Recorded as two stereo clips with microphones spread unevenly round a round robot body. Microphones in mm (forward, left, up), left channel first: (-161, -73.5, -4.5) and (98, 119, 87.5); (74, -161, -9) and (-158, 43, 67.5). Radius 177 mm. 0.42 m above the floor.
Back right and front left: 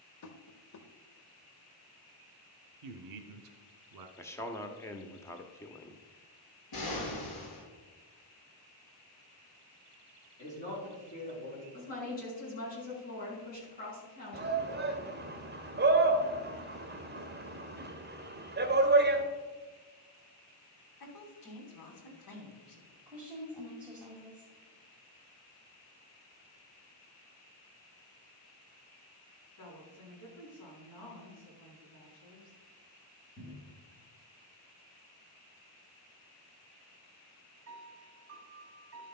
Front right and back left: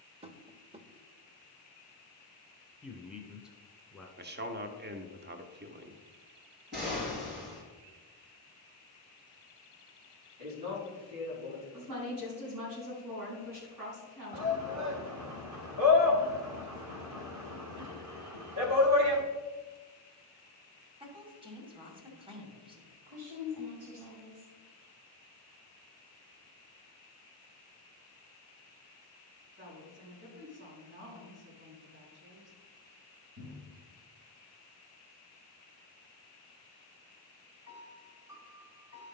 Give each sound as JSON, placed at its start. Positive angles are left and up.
{"t": 0.2, "sound": "tapping", "azimuth_deg": -145, "distance_m": 0.9}
{"t": 2.8, "sound": "a man speaking", "azimuth_deg": 35, "distance_m": 1.0}
{"t": 4.2, "sound": "a man speaking", "azimuth_deg": -170, "distance_m": 0.9}
{"t": 6.7, "sound": "an explosion", "azimuth_deg": -165, "distance_m": 3.5}
{"t": 10.4, "sound": "a man speaking", "azimuth_deg": 150, "distance_m": 5.0}
{"t": 11.7, "sound": "a woman speaking", "azimuth_deg": 160, "distance_m": 5.0}
{"t": 14.3, "sound": "a shout", "azimuth_deg": 105, "distance_m": 1.6}
{"t": 21.0, "sound": "a woman speaking", "azimuth_deg": -145, "distance_m": 3.0}
{"t": 23.1, "sound": "a woman speaking", "azimuth_deg": 130, "distance_m": 2.0}
{"t": 29.6, "sound": "a woman speaking", "azimuth_deg": -165, "distance_m": 5.0}
{"t": 33.4, "sound": "a cupboard door", "azimuth_deg": 160, "distance_m": 3.0}
{"t": 37.7, "sound": "a piano", "azimuth_deg": 90, "distance_m": 1.7}